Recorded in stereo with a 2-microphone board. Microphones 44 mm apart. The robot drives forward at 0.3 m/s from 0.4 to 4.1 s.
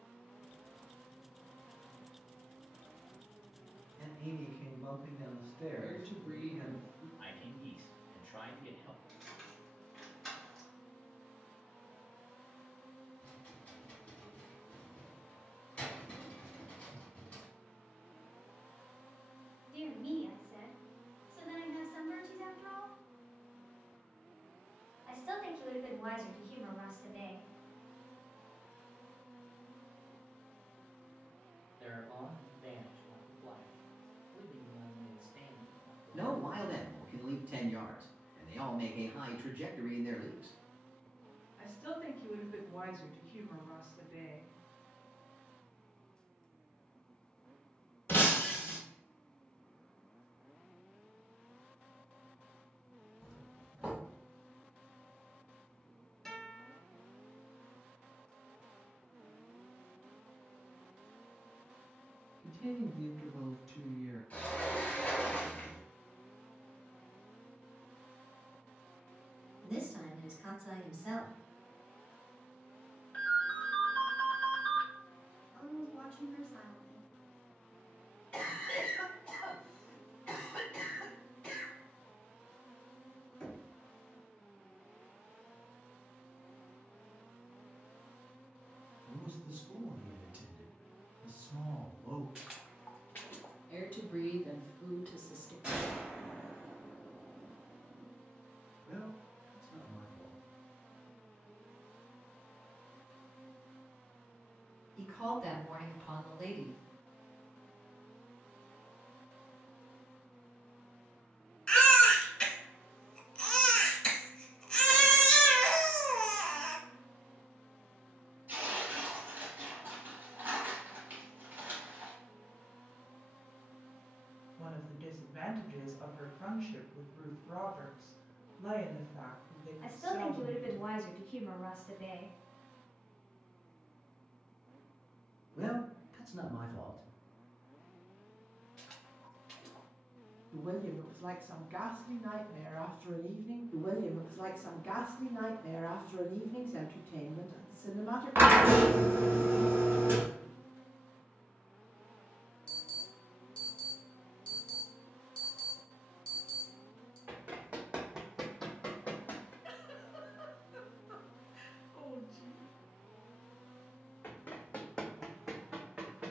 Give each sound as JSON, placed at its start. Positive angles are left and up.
{"t": 4.0, "sound": "a man speaking", "side_deg": -40, "distance_m": 1.9}
{"t": 5.8, "sound": "a woman speaking", "side_deg": -10, "distance_m": 1.7}
{"t": 7.2, "sound": "a man speaking", "side_deg": 25, "distance_m": 1.3}
{"t": 9.1, "sound": "keys jangling", "side_deg": 5, "distance_m": 1.5}
{"t": 13.2, "sound": "a rattle", "side_deg": 30, "distance_m": 1.1}
{"t": 19.7, "sound": "a woman speaking", "side_deg": -20, "distance_m": 0.9}
{"t": 25.1, "sound": "a woman speaking", "side_deg": -25, "distance_m": 1.9}
{"t": 31.8, "sound": "a man speaking", "side_deg": -20, "distance_m": 1.0}
{"t": 36.1, "sound": "a man speaking", "side_deg": -35, "distance_m": 1.5}
{"t": 41.6, "sound": "a woman speaking", "side_deg": 40, "distance_m": 1.9}
{"t": 48.1, "sound": "breaking glass", "side_deg": 50, "distance_m": 0.9}
{"t": 53.2, "sound": "a doorbell", "side_deg": -10, "distance_m": 1.6}
{"t": 56.2, "sound": "a guitar", "side_deg": 5, "distance_m": 0.9}
{"t": 62.4, "sound": "a woman speaking", "side_deg": 0, "distance_m": 1.4}
{"t": 64.3, "sound": "a sliding door", "side_deg": 35, "distance_m": 0.8}
{"t": 69.6, "sound": "a woman speaking", "side_deg": -15, "distance_m": 1.9}
{"t": 73.1, "sound": "a ringtone", "side_deg": 20, "distance_m": 1.2}
{"t": 75.5, "sound": "a woman speaking", "side_deg": 25, "distance_m": 1.6}
{"t": 78.3, "sound": "a cough", "side_deg": 25, "distance_m": 1.8}
{"t": 83.4, "sound": "knocking", "side_deg": 20, "distance_m": 1.2}
{"t": 89.0, "sound": "a man speaking", "side_deg": -35, "distance_m": 1.8}
{"t": 92.3, "sound": "footsteps", "side_deg": -10, "distance_m": 0.8}
{"t": 93.7, "sound": "a woman speaking", "side_deg": 30, "distance_m": 1.4}
{"t": 95.6, "sound": "a gunshot", "side_deg": -25, "distance_m": 1.6}
{"t": 98.8, "sound": "a man speaking", "side_deg": -15, "distance_m": 2.0}
{"t": 105.0, "sound": "a woman speaking", "side_deg": 5, "distance_m": 1.8}
{"t": 111.7, "sound": "a baby crying", "side_deg": 30, "distance_m": 0.7}
{"t": 118.5, "sound": "tearing paper", "side_deg": -45, "distance_m": 1.1}
{"t": 124.6, "sound": "a woman speaking", "side_deg": 5, "distance_m": 1.3}
{"t": 129.8, "sound": "a woman speaking", "side_deg": 25, "distance_m": 1.1}
{"t": 135.5, "sound": "a man speaking", "side_deg": -10, "distance_m": 2.0}
{"t": 138.8, "sound": "footsteps", "side_deg": 15, "distance_m": 1.2}
{"t": 140.5, "sound": "a woman speaking", "side_deg": -45, "distance_m": 1.8}
{"t": 143.7, "sound": "a woman speaking", "side_deg": 45, "distance_m": 1.6}
{"t": 148.3, "sound": "a drill", "side_deg": -65, "distance_m": 0.9}
{"t": 152.7, "sound": "an alarm", "side_deg": 20, "distance_m": 1.2}
{"t": 157.3, "sound": "running footsteps", "side_deg": -45, "distance_m": 1.0}
{"t": 159.6, "sound": "a giggle", "side_deg": 5, "distance_m": 0.5}
{"t": 164.2, "sound": "running footsteps", "side_deg": 55, "distance_m": 0.6}